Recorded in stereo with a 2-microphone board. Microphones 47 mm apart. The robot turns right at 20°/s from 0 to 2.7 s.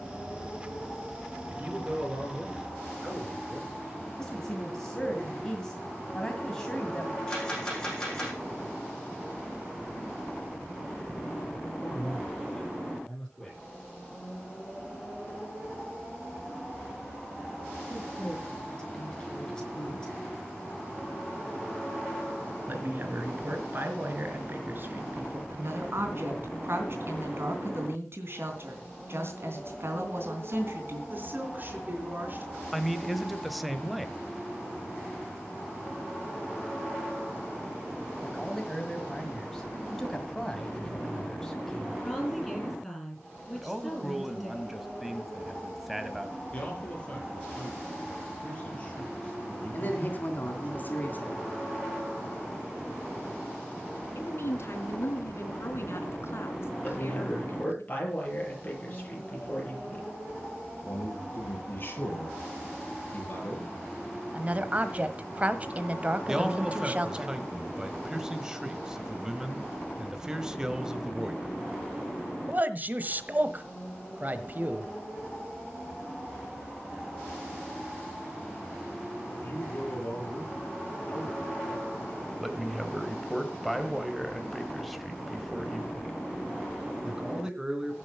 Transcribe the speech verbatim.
You will go along with it. I would do it. This would seem absurd in the East, but I can assure you that Oh no, I must wait. Let me have a report by wire at Baker Street, people. Another object crouched in the dark of the lean-to shelter, just as its fellow was on sentry duty. The silk should be washed. I mean, isn't it the same length? Like all the earlier pioneers, he took a pride in helping others who came up. Romsey gave a sigh, which all the cruel and unjust things that have been said about the awful effect was terrible about the piercing shrieks. And then Hicks went on, more seriously. In the meantime, the moon had been growing out of the clouds. Let me have a report by wire at Baker Street before evening. One couldn't be sure, he muttered. Another object crouched in the dark of the awful effect shelter. Was heightened by the piercing shrieks of the women and the fierce yells of the warrior. Woods, you skulk! Cried Pew. If you would go along with it, I would do it. Let me have a report by wire at Baker Street before evening. Like all the earlier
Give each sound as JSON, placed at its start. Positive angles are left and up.
{"t": 1.5, "sound": "a man speaking", "side_deg": -25, "distance_m": 6.0}
{"t": 4.2, "sound": "a woman speaking", "side_deg": 15, "distance_m": 2.5}
{"t": 7.3, "sound": "a camera shutter", "side_deg": 20, "distance_m": 8.0}
{"t": 11.8, "sound": "a man speaking", "side_deg": 5, "distance_m": 8.5}
{"t": 17.9, "sound": "a woman speaking", "side_deg": 15, "distance_m": 5.0}
{"t": 22.7, "sound": "a man speaking", "side_deg": -45, "distance_m": 4.0}
{"t": 25.5, "sound": "a woman speaking", "side_deg": -55, "distance_m": 3.5}
{"t": 31.1, "sound": "a woman speaking", "side_deg": -40, "distance_m": 3.5}
{"t": 32.7, "sound": "a man speaking", "side_deg": 0, "distance_m": 1.2}
{"t": 38.2, "sound": "a man speaking", "side_deg": 10, "distance_m": 2.0}
{"t": 42.0, "sound": "a woman speaking", "side_deg": 5, "distance_m": 8.5}
{"t": 43.5, "sound": "a man speaking", "side_deg": -5, "distance_m": 1.6}
{"t": 46.5, "sound": "a man speaking", "side_deg": 25, "distance_m": 6.5}
{"t": 49.7, "sound": "a man speaking", "side_deg": 40, "distance_m": 3.0}
{"t": 54.1, "sound": "a woman speaking", "side_deg": 60, "distance_m": 2.5}
{"t": 56.8, "sound": "a man speaking", "side_deg": 30, "distance_m": 8.0}
{"t": 60.8, "sound": "a man speaking", "side_deg": 40, "distance_m": 6.0}
{"t": 64.3, "sound": "a woman speaking", "side_deg": -30, "distance_m": 1.3}
{"t": 66.3, "sound": "a man speaking", "side_deg": -15, "distance_m": 1.2}
{"t": 72.5, "sound": "a man speaking", "side_deg": -40, "distance_m": 1.1}
{"t": 79.3, "sound": "a man speaking", "side_deg": 40, "distance_m": 8.0}
{"t": 82.4, "sound": "a man speaking", "side_deg": 0, "distance_m": 1.8}
{"t": 87.0, "sound": "a man speaking", "side_deg": -15, "distance_m": 3.0}